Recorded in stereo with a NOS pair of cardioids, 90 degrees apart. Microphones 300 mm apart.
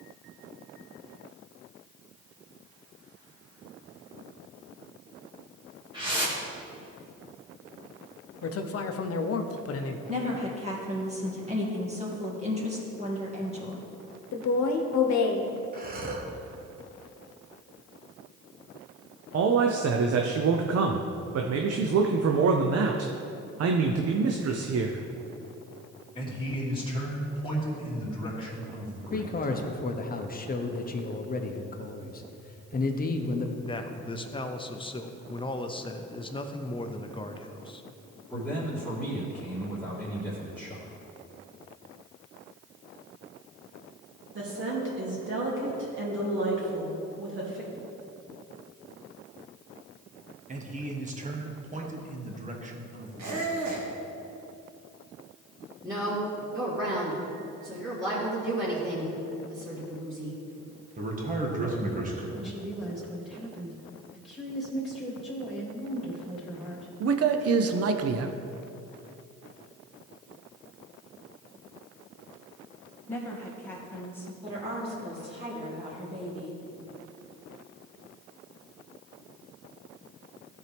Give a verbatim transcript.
Or took fire from their warmth, but anyway. Never had Catherine listened to anything so full of interest, wonder, and joy. The boy obeyed. All I've said is that she won't come, but maybe she's looking for more than that. I mean to be mistress here. And he in his turn pointed in the direction of... Three cars before the house showed that she already had callers. And indeed, when the... Now, this palace of silk, when all is said, is nothing more than a guardhouse. For them and for me it came without any definite shock. The scent is delicate and delightful, with a thick... And he in his turn pointed in the direction of... No, go around, so you're liable to do anything, asserted Lucy. The retired dressmaker's when she realized what had happened, a curious mixture of joy and wonder filled her heart. Wicca is likelier. Never had Catherine pulled her arms close tighter about her baby.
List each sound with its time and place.
5.9 s a whoosh: 15° right, 2.5 m
8.4 s a man speaking: 50° left, 0.8 m
10.1 s a woman speaking: 20° right, 2 m
14.3 s a woman speaking: 65° left, 1.2 m
15.7 s breathing: 30° right, 1.2 m
19.3 s a man speaking: 55° right, 0.7 m
26.1 s a man speaking: 15° left, 2.5 m
29.1 s a man speaking: 30° left, 1.0 m
33.6 s a man speaking: 15° left, 0.7 m
38.3 s a man speaking: 5° right, 2.5 m
44.4 s a woman speaking: 40° right, 3 m
50.5 s a man speaking: 25° right, 1.4 m
53.2 s a squeak: 65° right, 2 m
55.8 s a woman speaking: 10° right, 3 m
61.0 s a man speaking: 30° right, 1.6 m
62.3 s a woman speaking: straight ahead, 3 m
67.0 s a man speaking: 55° right, 0.8 m
73.1 s a woman speaking: 5° left, 2 m
74.4 s a woman speaking: 20° right, 3 m